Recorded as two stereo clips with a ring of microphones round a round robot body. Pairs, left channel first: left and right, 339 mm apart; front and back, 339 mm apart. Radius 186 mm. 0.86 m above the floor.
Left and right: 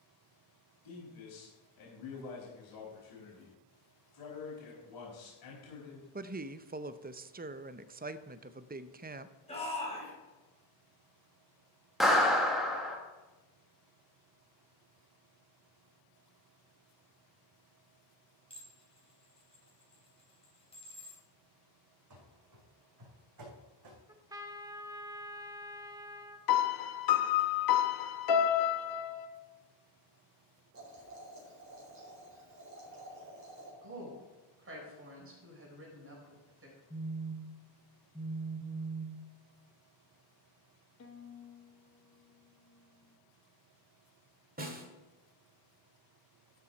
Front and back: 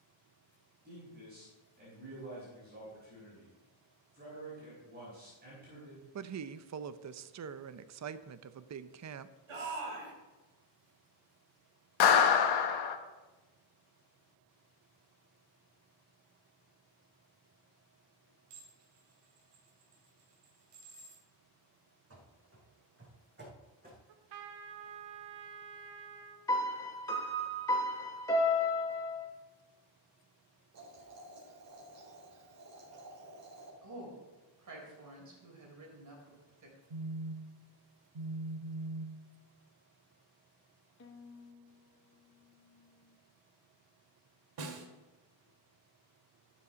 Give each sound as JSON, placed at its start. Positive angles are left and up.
{"t": 0.8, "sound": "a man speaking", "azimuth_deg": 110, "distance_m": 4.5}
{"t": 6.2, "sound": "a woman speaking", "azimuth_deg": -150, "distance_m": 0.6}
{"t": 9.5, "sound": "a shout", "azimuth_deg": 165, "distance_m": 4.0}
{"t": 12.0, "sound": "a clap", "azimuth_deg": 0, "distance_m": 1.1}
{"t": 18.5, "sound": "dishes clattering", "azimuth_deg": 165, "distance_m": 3.0}
{"t": 22.1, "sound": "running footsteps", "azimuth_deg": -130, "distance_m": 3.5}
{"t": 24.1, "sound": "a trumpet", "azimuth_deg": -170, "distance_m": 1.4}
{"t": 26.5, "sound": "a piano", "azimuth_deg": 80, "distance_m": 0.7}
{"t": 30.7, "sound": "boiling", "azimuth_deg": -145, "distance_m": 4.0}
{"t": 33.8, "sound": "a woman speaking", "azimuth_deg": -145, "distance_m": 4.5}
{"t": 36.9, "sound": "a phone buzzing", "azimuth_deg": -175, "distance_m": 0.7}
{"t": 41.0, "sound": "a violin", "azimuth_deg": 45, "distance_m": 1.1}
{"t": 44.6, "sound": "a snare drum", "azimuth_deg": -155, "distance_m": 1.7}